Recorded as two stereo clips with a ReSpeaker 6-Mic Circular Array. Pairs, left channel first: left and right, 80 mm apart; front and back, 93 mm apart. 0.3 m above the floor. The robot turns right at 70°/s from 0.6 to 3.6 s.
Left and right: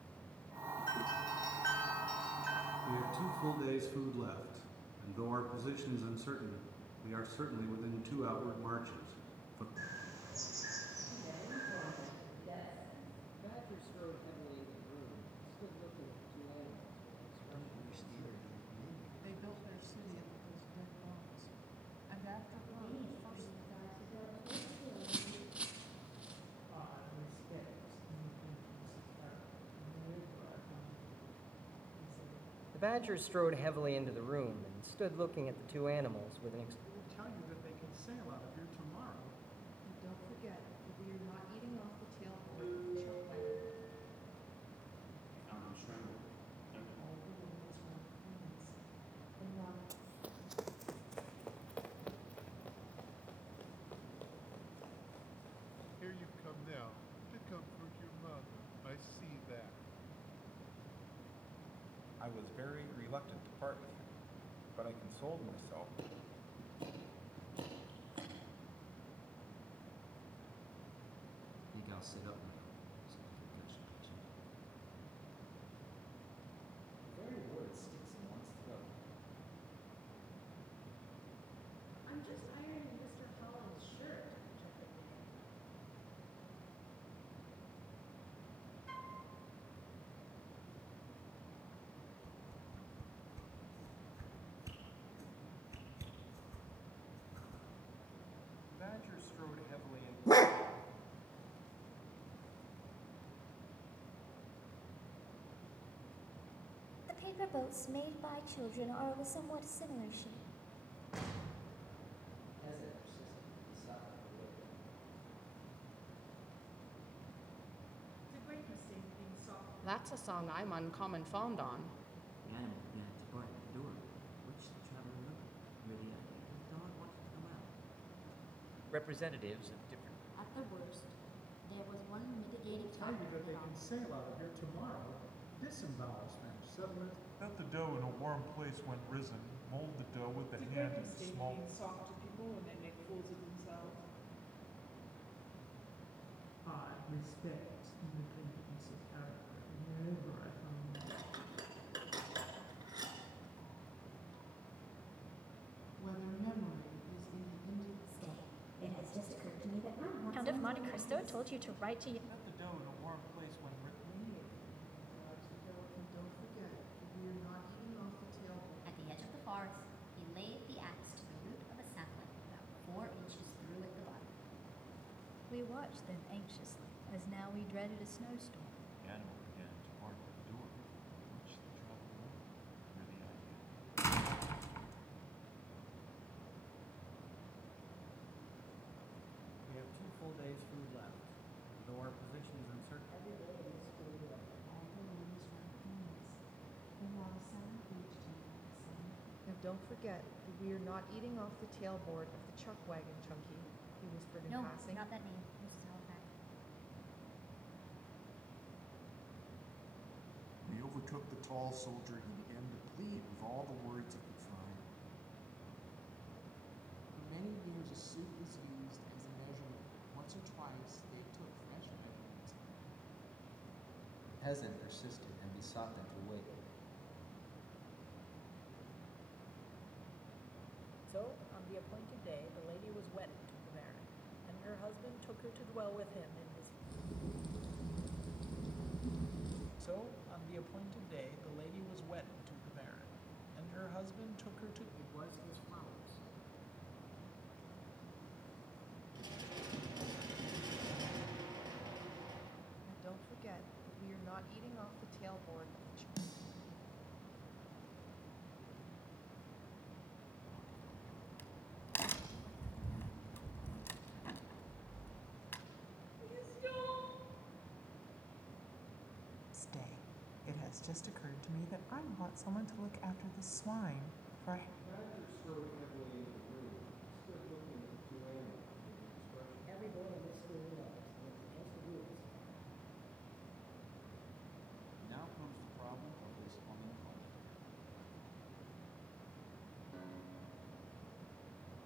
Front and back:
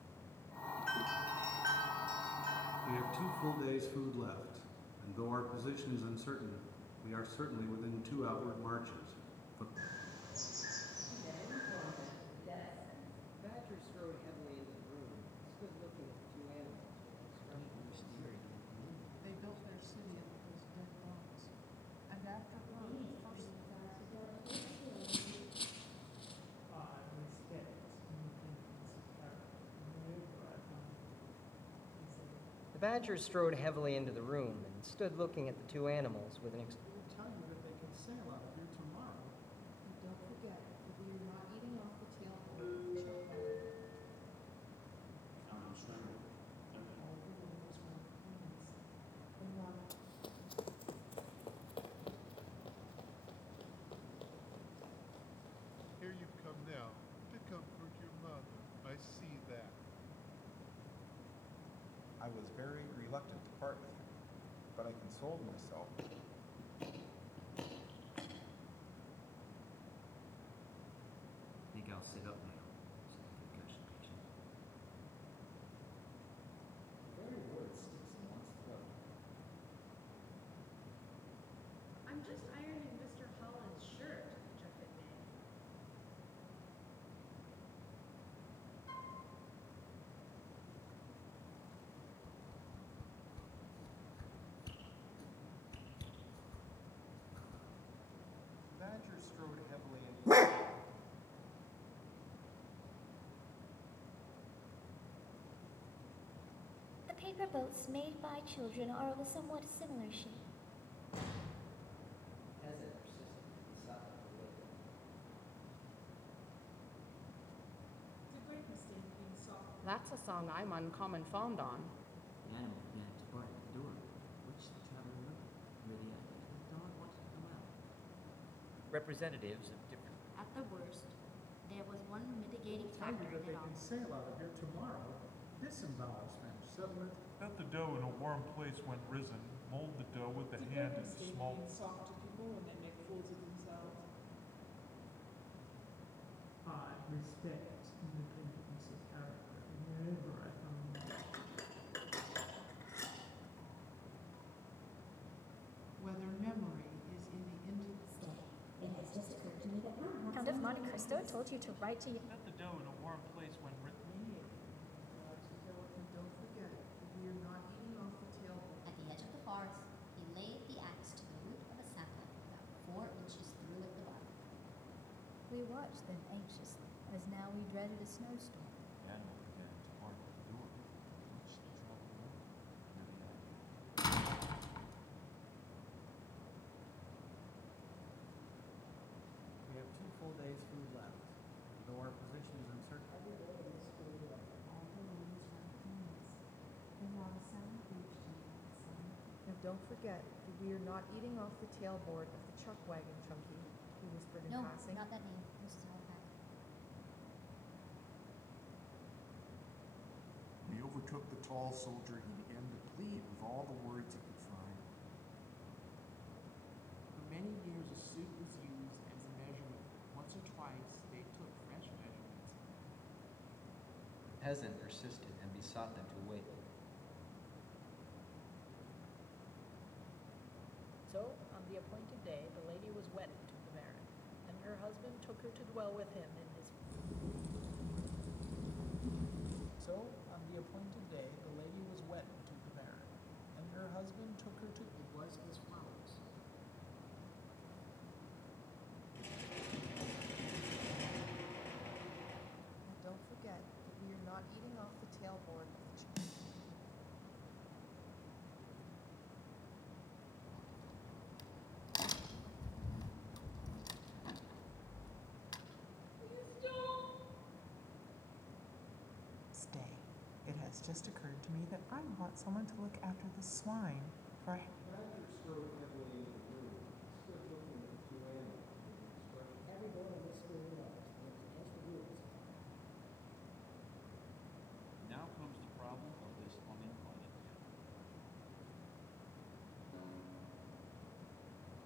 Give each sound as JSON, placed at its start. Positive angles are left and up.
{"t": 0.9, "sound": "a doorbell", "azimuth_deg": 80, "distance_m": 5.5}
{"t": 2.9, "sound": "a man speaking", "azimuth_deg": -100, "distance_m": 4.0}
{"t": 9.8, "sound": "a bird", "azimuth_deg": -135, "distance_m": 5.0}
{"t": 11.1, "sound": "a woman speaking", "azimuth_deg": -65, "distance_m": 9.0}
{"t": 13.3, "sound": "a man speaking", "azimuth_deg": 95, "distance_m": 4.5}
{"t": 17.4, "sound": "a man speaking", "azimuth_deg": -5, "distance_m": 3.0}
{"t": 19.2, "sound": "a woman speaking", "azimuth_deg": -135, "distance_m": 2.5}
{"t": 22.8, "sound": "a woman speaking", "azimuth_deg": 15, "distance_m": 7.5}
{"t": 24.5, "sound": "a bird", "azimuth_deg": -15, "distance_m": 2.5}
{"t": 26.7, "sound": "a woman speaking", "azimuth_deg": -60, "distance_m": 8.5}
{"t": 32.7, "sound": "a man speaking", "azimuth_deg": -65, "distance_m": 0.9}
{"t": 36.9, "sound": "a man speaking", "azimuth_deg": -165, "distance_m": 3.0}
{"t": 39.9, "sound": "a woman speaking", "azimuth_deg": 170, "distance_m": 7.0}
{"t": 42.6, "sound": "a doorbell", "azimuth_deg": -60, "distance_m": 7.5}
{"t": 45.4, "sound": "a man speaking", "azimuth_deg": -160, "distance_m": 7.5}
{"t": 47.0, "sound": "a woman speaking", "azimuth_deg": -30, "distance_m": 8.0}
{"t": 49.9, "sound": "running footsteps", "azimuth_deg": -45, "distance_m": 0.6}
{"t": 56.0, "sound": "a man speaking", "azimuth_deg": 60, "distance_m": 0.9}
{"t": 62.2, "sound": "a man speaking", "azimuth_deg": -35, "distance_m": 1.5}
{"t": 66.0, "sound": "ticking", "azimuth_deg": -80, "distance_m": 4.5}
{"t": 71.7, "sound": "a man speaking", "azimuth_deg": -70, "distance_m": 2.5}
{"t": 77.0, "sound": "a man speaking", "azimuth_deg": 0, "distance_m": 7.0}
{"t": 82.1, "sound": "a woman speaking", "azimuth_deg": 80, "distance_m": 5.0}
{"t": 88.9, "sound": "a flute", "azimuth_deg": 10, "distance_m": 2.0}
{"t": 92.2, "sound": "a whoosh", "azimuth_deg": -40, "distance_m": 3.0}
{"t": 98.7, "sound": "a man speaking", "azimuth_deg": 140, "distance_m": 2.5}
{"t": 100.3, "sound": "a dog barking", "azimuth_deg": 130, "distance_m": 1.2}
{"t": 107.1, "sound": "a woman speaking", "azimuth_deg": 110, "distance_m": 1.7}
{"t": 111.1, "sound": "an explosion", "azimuth_deg": -5, "distance_m": 6.5}
{"t": 112.5, "sound": "a man speaking", "azimuth_deg": -70, "distance_m": 9.0}
{"t": 118.3, "sound": "a woman speaking", "azimuth_deg": -15, "distance_m": 5.0}
{"t": 119.8, "sound": "a woman speaking", "azimuth_deg": -175, "distance_m": 1.1}
{"t": 122.4, "sound": "a man speaking", "azimuth_deg": -40, "distance_m": 4.0}
{"t": 128.9, "sound": "a man speaking", "azimuth_deg": -140, "distance_m": 0.9}
{"t": 130.3, "sound": "a woman speaking", "azimuth_deg": 95, "distance_m": 2.5}
{"t": 132.7, "sound": "a man speaking", "azimuth_deg": 125, "distance_m": 4.5}
{"t": 137.4, "sound": "a man speaking", "azimuth_deg": -120, "distance_m": 2.0}
{"t": 140.6, "sound": "a woman speaking", "azimuth_deg": 165, "distance_m": 7.0}
{"t": 146.7, "sound": "a woman speaking", "azimuth_deg": 45, "distance_m": 3.0}
{"t": 150.9, "sound": "dishes clattering", "azimuth_deg": -60, "distance_m": 3.0}
{"t": 156.0, "sound": "a woman speaking", "azimuth_deg": 90, "distance_m": 3.0}
{"t": 158.1, "sound": "a woman speaking", "azimuth_deg": -170, "distance_m": 8.0}
{"t": 160.3, "sound": "a woman speaking", "azimuth_deg": -155, "distance_m": 1.2}
{"t": 162.3, "sound": "a man speaking", "azimuth_deg": -105, "distance_m": 2.5}
{"t": 164.0, "sound": "a woman speaking", "azimuth_deg": 55, "distance_m": 5.5}
{"t": 165.9, "sound": "a woman speaking", "azimuth_deg": 55, "distance_m": 5.0}
{"t": 168.8, "sound": "a woman speaking", "azimuth_deg": -155, "distance_m": 2.0}
{"t": 175.5, "sound": "a woman speaking", "azimuth_deg": 165, "distance_m": 1.3}
{"t": 179.0, "sound": "a man speaking", "azimuth_deg": -155, "distance_m": 2.0}
{"t": 184.0, "sound": "a door slam", "azimuth_deg": 40, "distance_m": 2.0}
{"t": 189.7, "sound": "a man speaking", "azimuth_deg": 40, "distance_m": 1.6}
{"t": 193.1, "sound": "a man speaking", "azimuth_deg": 25, "distance_m": 8.0}
{"t": 194.7, "sound": "a woman speaking", "azimuth_deg": 65, "distance_m": 2.5}
{"t": 199.5, "sound": "a woman speaking", "azimuth_deg": 25, "distance_m": 1.1}
{"t": 204.5, "sound": "a woman speaking", "azimuth_deg": -155, "distance_m": 1.6}
{"t": 210.6, "sound": "a man speaking", "azimuth_deg": -130, "distance_m": 1.9}
{"t": 217.2, "sound": "a woman speaking", "azimuth_deg": -115, "distance_m": 2.5}
{"t": 224.3, "sound": "a man speaking", "azimuth_deg": 100, "distance_m": 2.5}
{"t": 231.1, "sound": "a man speaking", "azimuth_deg": 120, "distance_m": 1.3}
{"t": 236.8, "sound": "a crack", "azimuth_deg": 110, "distance_m": 3.5}
{"t": 239.8, "sound": "a man speaking", "azimuth_deg": 10, "distance_m": 1.4}
{"t": 245.0, "sound": "a man speaking", "azimuth_deg": 25, "distance_m": 3.0}
{"t": 249.2, "sound": "dishes clattering", "azimuth_deg": -65, "distance_m": 4.0}
{"t": 252.9, "sound": "a woman speaking", "azimuth_deg": 25, "distance_m": 1.3}
{"t": 256.2, "sound": "a snare drum", "azimuth_deg": 95, "distance_m": 1.6}
{"t": 260.5, "sound": "a crack", "azimuth_deg": 30, "distance_m": 1.2}
{"t": 266.2, "sound": "crying", "azimuth_deg": -25, "distance_m": 3.5}
{"t": 269.5, "sound": "a woman speaking", "azimuth_deg": 130, "distance_m": 1.5}
{"t": 274.8, "sound": "a man speaking", "azimuth_deg": 20, "distance_m": 8.0}
{"t": 279.7, "sound": "a man speaking", "azimuth_deg": -20, "distance_m": 5.0}
{"t": 285.0, "sound": "a man speaking", "azimuth_deg": -105, "distance_m": 2.5}
{"t": 289.9, "sound": "a guitar", "azimuth_deg": -10, "distance_m": 8.5}